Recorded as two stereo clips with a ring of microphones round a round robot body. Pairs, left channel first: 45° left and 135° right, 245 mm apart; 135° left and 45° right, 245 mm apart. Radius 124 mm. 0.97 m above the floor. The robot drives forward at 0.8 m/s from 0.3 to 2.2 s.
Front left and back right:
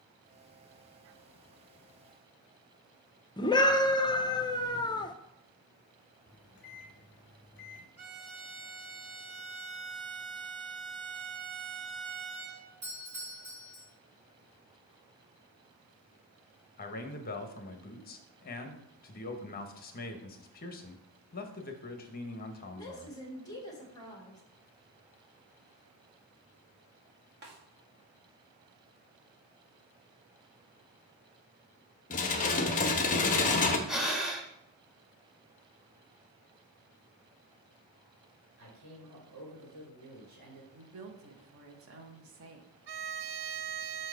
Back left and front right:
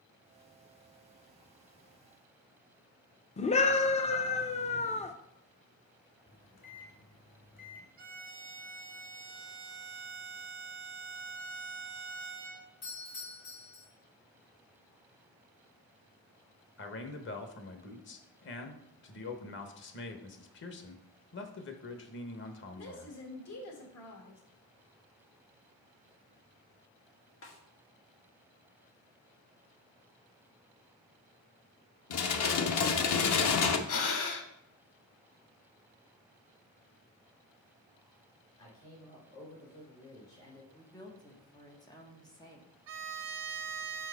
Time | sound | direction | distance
3.4 | a scream | 100° left | 0.6 m
6.3 | a microwave | 95° left | 2.5 m
8.0 | a violin | 105° right | 1.4 m
12.8 | a doorbell | 165° left | 4.5 m
16.8 | a man speaking | 95° left | 1.1 m
22.7 | a woman speaking | 120° left | 2 m
27.4 | a snare drum | 175° left | 1.5 m
32.1 | dishes clattering | 105° left | 0.7 m
33.9 | breathing | 135° left | 0.9 m
38.6 | a man speaking | 150° right | 4.5 m
40.7 | a woman speaking | 155° right | 1.3 m
42.9 | a violin | 90° right | 0.6 m